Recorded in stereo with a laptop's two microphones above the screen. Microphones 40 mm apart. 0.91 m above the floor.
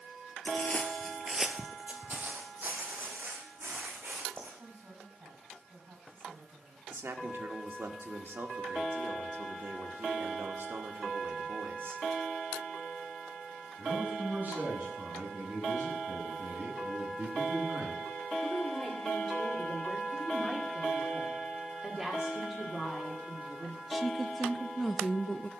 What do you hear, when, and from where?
0.5 s footsteps: 45° left (ahead or behind), 1.3 m; by 4.5 s 60° right (ahead or behind), 5 m
4.6 s a woman speaking: 50° right (ahead or behind), 8.5 m
6.9 s a man speaking: 70° right (ahead or behind), 1.7 m
13.8 s a man speaking: 40° right (ahead or behind), 8 m
18.4 s a woman speaking: 5° left (ahead or behind), 1.7 m
23.9 s a woman speaking: 5° left (ahead or behind), 0.7 m